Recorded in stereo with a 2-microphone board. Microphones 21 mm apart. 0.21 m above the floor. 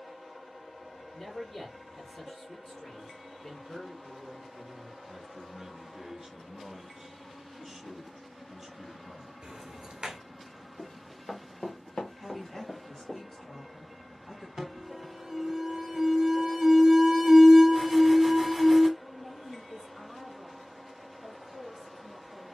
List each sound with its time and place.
1.1 s a man speaking: 15° left (ahead or behind), 3 m
5.1 s a man speaking: 10° right (ahead or behind), 1.1 m
9.4 s ticking: 40° right (ahead or behind), 1.1 m
10.8 s running footsteps: 85° left, 1.7 m; by 13.2 s 10° left (ahead or behind), 3 m
12.2 s a woman speaking: 25° left (ahead or behind), 1.7 m
14.6 s an alarm: 20° right (ahead or behind), 1.1 m
19.0 s a woman speaking: 35° left (ahead or behind), 3.5 m